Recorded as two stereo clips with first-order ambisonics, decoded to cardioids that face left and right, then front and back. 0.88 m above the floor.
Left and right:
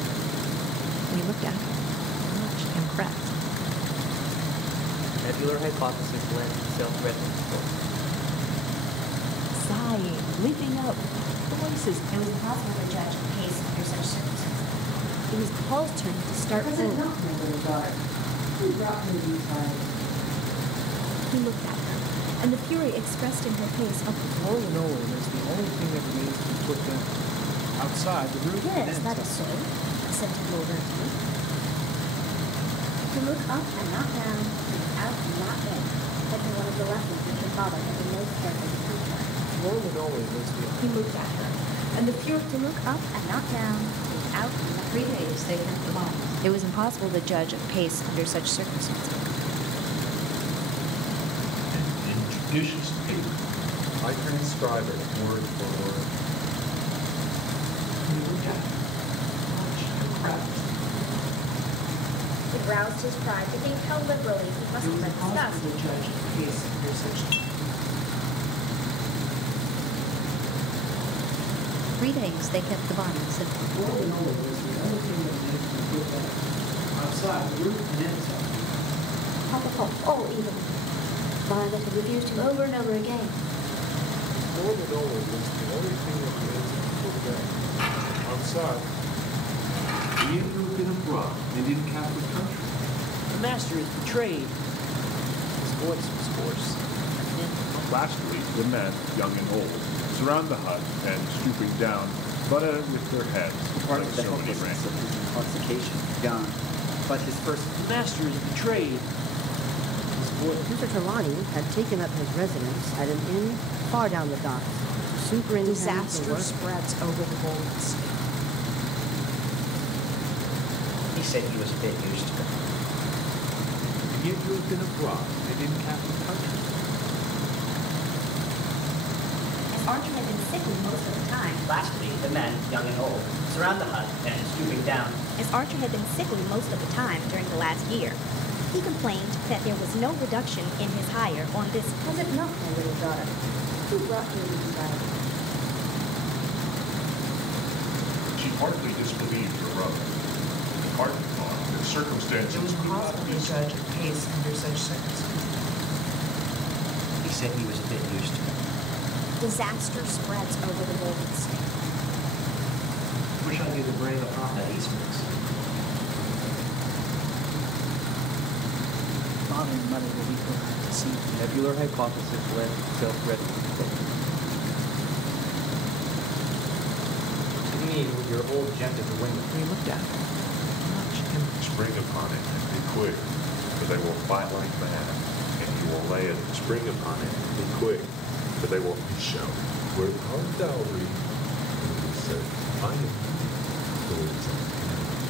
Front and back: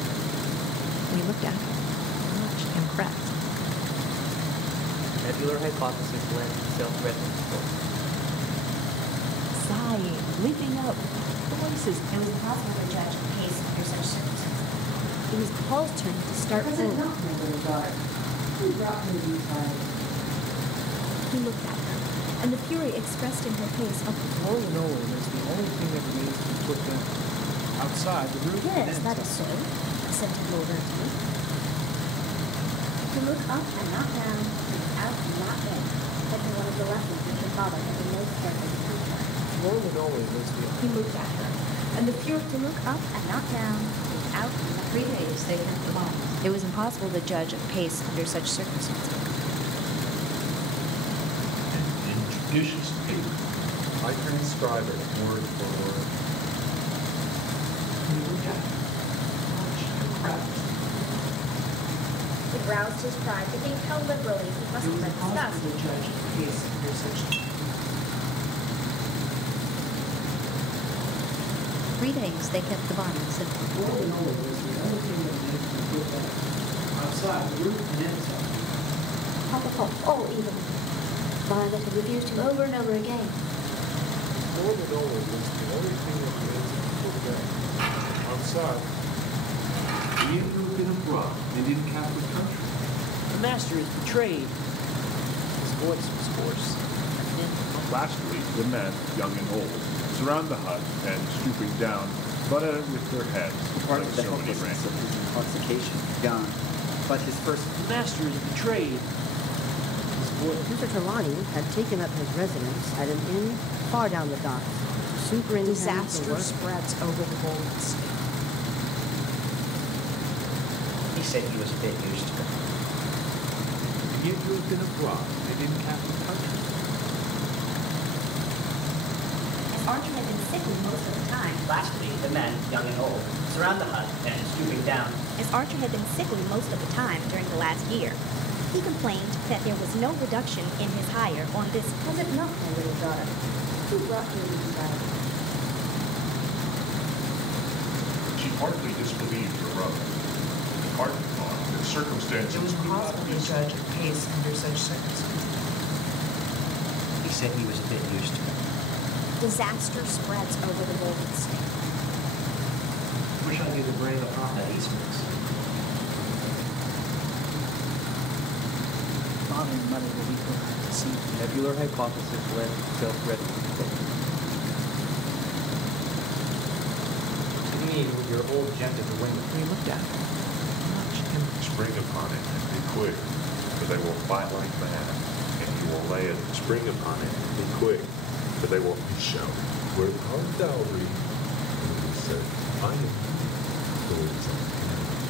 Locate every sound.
1.1 s a woman speaking: 25° right, 0.6 m
5.2 s a man speaking: 125° left, 1.7 m
9.5 s a woman speaking: 140° left, 0.9 m
12.1 s a woman speaking: 170° left, 6 m
15.3 s a woman speaking: straight ahead, 0.7 m
16.6 s a woman speaking: 120° left, 6 m
21.3 s a woman speaking: 80° right, 0.7 m
24.2 s a man speaking: 150° right, 1.2 m
28.6 s a woman speaking: 25° left, 1.6 m
33.1 s a woman speaking: 155° right, 1.9 m
39.4 s a man speaking: 10° right, 1.6 m
40.8 s a woman speaking: 115° left, 4.5 m
42.5 s a woman speaking: 130° right, 1.0 m
44.9 s a woman speaking: straight behind, 6 m
46.4 s a woman speaking: 110° right, 0.8 m
51.7 s a man speaking: 140° left, 4.5 m
54.0 s a man speaking: 145° left, 3 m
58.1 s a woman speaking: 90° left, 7 m
62.5 s a woman speaking: 95° left, 3 m
64.8 s a woman speaking: 130° left, 8.5 m
67.3 s dishes clattering: 115° left, 1.3 m
72.0 s a woman speaking: 95° right, 1.0 m
73.6 s a man speaking: 150° left, 8 m
79.5 s a woman speaking: 50° left, 3 m
84.3 s a man speaking: 170° left, 3 m
87.8 s a drawer: 150° left, 4.5 m
90.2 s a man speaking: 175° left, 7 m
93.3 s a man speaking: 30° left, 1.7 m
97.9 s a man speaking: 90° left, 1.0 m
103.8 s a man speaking: 25° left, 2.5 m
107.8 s a man speaking: 125° left, 1.9 m
110.7 s a man speaking: 65° right, 0.5 m
115.7 s a woman speaking: 10° left, 0.8 m
121.2 s a man speaking: 135° left, 4 m
124.1 s a man speaking: 165° left, 1.8 m
129.7 s a woman speaking: 150° left, 5 m
131.7 s a man speaking: 175° left, 6 m
135.4 s a woman speaking: 150° left, 1.0 m
142.0 s a woman speaking: 140° right, 1.7 m
148.4 s a man speaking: 90° left, 5 m
152.5 s a woman speaking: 5° left, 3 m
157.2 s a man speaking: 10° right, 2 m
159.4 s a woman speaking: 10° right, 1.1 m
163.4 s a man speaking: 175° left, 7 m
169.5 s a man speaking: 145° right, 1.2 m
171.3 s a man speaking: 80° right, 0.7 m
177.5 s a man speaking: 175° right, 4 m
179.5 s a woman speaking: 160° left, 0.7 m
181.6 s a man speaking: 135° left, 3.5 m
186.5 s a man speaking: 15° left, 2.5 m
189.1 s a man speaking: 20° left, 3 m